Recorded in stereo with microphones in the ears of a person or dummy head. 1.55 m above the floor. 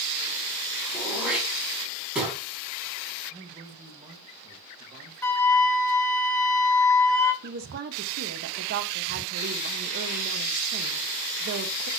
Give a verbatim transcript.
He was glad to hear that the doctor had to leave on the early morning's train, though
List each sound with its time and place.
0.9 s throat clearing: 5° right (ahead or behind), 4.5 m
3.3 s a man speaking: 25° right (ahead or behind), 1.6 m
5.2 s a flute: 15° left (ahead or behind), 1.7 m
7.4 s a woman speaking: 50° right (ahead or behind), 1.3 m